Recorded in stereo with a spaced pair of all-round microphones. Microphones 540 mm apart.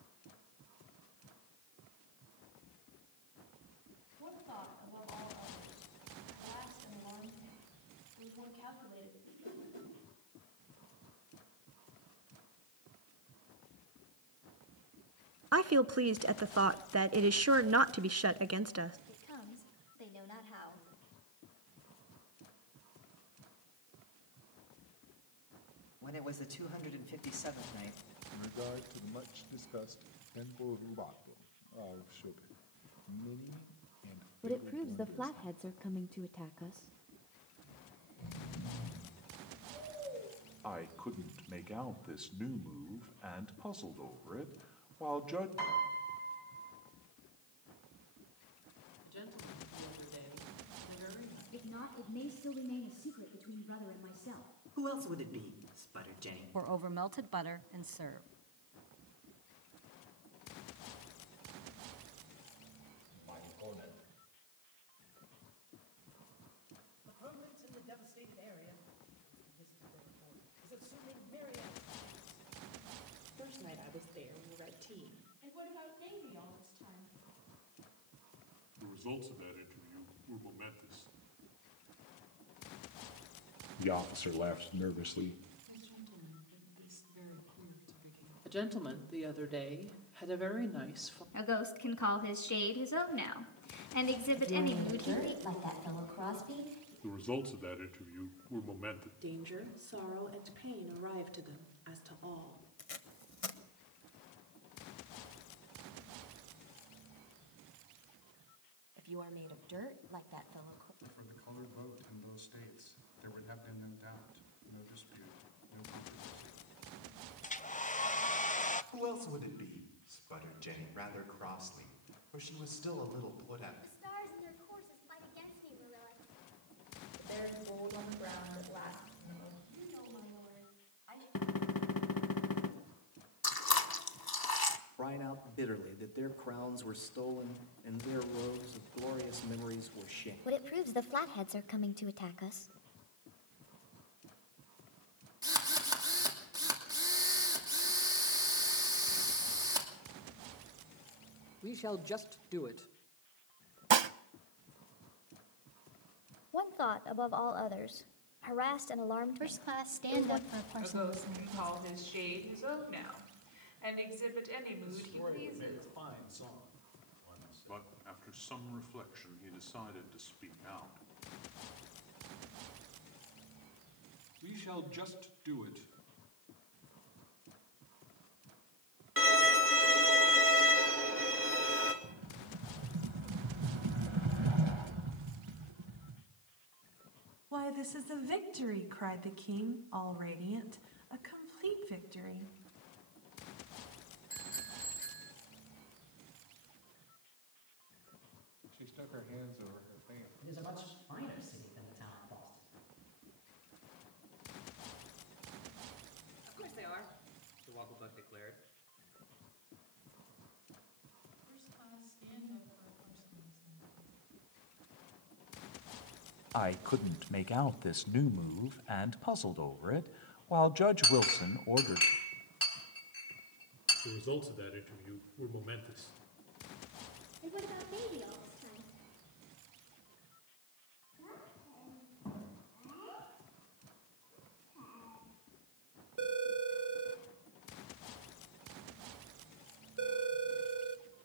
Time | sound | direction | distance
4.2 | a woman speaking | 40° right (ahead or behind) | 9.5 m
9.2 | a whoosh | 70° left (ahead or behind) | 3.5 m
15.5 | a woman speaking | 30° right (ahead or behind) | 0.7 m
19.1 | a woman speaking | 55° left (ahead or behind) | 3 m
26.0 | a man speaking | 60° left (ahead or behind) | 2.5 m
28.3 | a man speaking | 65° left (ahead or behind) | 1.2 m
34.4 | a woman speaking | centre (ahead or behind) | 0.7 m
37.6 | snoring | 60° left (ahead or behind) | 6 m
40.6 | a man speaking | centre (ahead or behind) | 2.5 m
45.6 | a piano | 45° left (ahead or behind) | 7.5 m
49.0 | a woman speaking | 40° left (ahead or behind) | 4.5 m
51.5 | a woman speaking | 25° left (ahead or behind) | 2.5 m
54.8 | a man speaking | 30° right (ahead or behind) | 4 m
56.5 | a woman speaking | 40° right (ahead or behind) | 0.6 m
63.1 | a man speaking | 60° left (ahead or behind) | 7 m
67.1 | a man speaking | 85° left | 5 m
73.4 | a woman speaking | 10° right (ahead or behind) | 4.5 m
75.4 | a woman speaking | 10° right (ahead or behind) | 9.5 m
78.8 | a man speaking | 40° right (ahead or behind) | 3 m
83.8 | a man speaking | 60° left (ahead or behind) | 1.2 m
85.7 | a woman speaking | 40° right (ahead or behind) | 4 m
88.5 | a woman speaking | centre (ahead or behind) | 3 m
91.3 | a woman speaking | 30° left (ahead or behind) | 2 m
94.3 | a woman speaking | 50° left (ahead or behind) | 8 m
97.0 | a man speaking | centre (ahead or behind) | 2.5 m
99.2 | a woman speaking | 25° right (ahead or behind) | 3.5 m
102.8 | tape being pulled | 85° left | 1.2 m
109.0 | a woman speaking | 45° right (ahead or behind) | 1.6 m
111.0 | a man speaking | 50° left (ahead or behind) | 3 m
117.4 | a hair dryer | 15° left (ahead or behind) | 0.6 m
118.9 | a man speaking | 80° left | 5.5 m
123.8 | a woman speaking | 90° left | 4 m
127.2 | a woman speaking | 65° right (ahead or behind) | 4 m
129.7 | a woman speaking | 65° right (ahead or behind) | 8.5 m
131.3 | a gunshot | 40° left (ahead or behind) | 1.2 m
133.4 | chewing | 40° left (ahead or behind) | 1.2 m
135.0 | a man speaking | 55° left (ahead or behind) | 2.5 m
140.4 | a woman speaking | 70° left (ahead or behind) | 1.0 m
145.4 | a drill | 5° right (ahead or behind) | 2.5 m
151.6 | a man speaking | 5° left (ahead or behind) | 1.1 m
153.9 | dishes clattering | 55° right (ahead or behind) | 0.6 m
156.5 | a woman speaking | 75° left (ahead or behind) | 0.8 m
159.4 | a woman speaking | 55° right (ahead or behind) | 1.2 m
160.8 | a woman speaking | 35° right (ahead or behind) | 5 m
164.8 | a man speaking | 45° right (ahead or behind) | 4.5 m
167.7 | a man speaking | centre (ahead or behind) | 4 m
174.4 | a man speaking | 45° right (ahead or behind) | 3.5 m
179.2 | a violin | 25° right (ahead or behind) | 2 m
182.0 | a rattle | 60° right (ahead or behind) | 1.4 m
187.5 | a woman speaking | 40° right (ahead or behind) | 2.5 m
194.3 | a bicycle bell | 55° left (ahead or behind) | 6.5 m
198.7 | a man speaking | 65° right (ahead or behind) | 2 m
200.4 | a man speaking | 45° left (ahead or behind) | 5.5 m
206.4 | a man speaking | 20° left (ahead or behind) | 3.5 m
211.5 | a woman speaking | 65° right (ahead or behind) | 7 m
216.5 | a man speaking | 60° left (ahead or behind) | 0.8 m
221.0 | a clink | 65° left (ahead or behind) | 5 m
224.0 | a man speaking | 25° left (ahead or behind) | 3.5 m
227.4 | a woman speaking | 15° right (ahead or behind) | 4.5 m
231.2 | a child speaking | 5° left (ahead or behind) | 7 m
236.2 | a phone ringing | 35° right (ahead or behind) | 0.8 m